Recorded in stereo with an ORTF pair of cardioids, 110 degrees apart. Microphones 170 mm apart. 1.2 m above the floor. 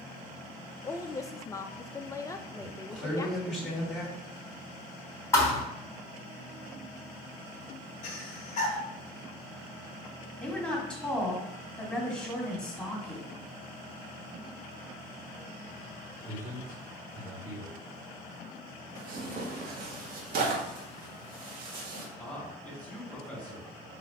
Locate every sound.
0.8 s a woman speaking: 20° left, 0.8 m
2.6 s a man speaking: 5° left, 3 m
5.3 s a thud: 20° left, 3 m
8.0 s breathing: 50° left, 2 m
10.4 s a woman speaking: 5° left, 3.5 m
16.2 s a man speaking: 15° right, 2.5 m
18.9 s tearing paper: 60° right, 1.8 m
22.2 s a man speaking: 10° left, 3 m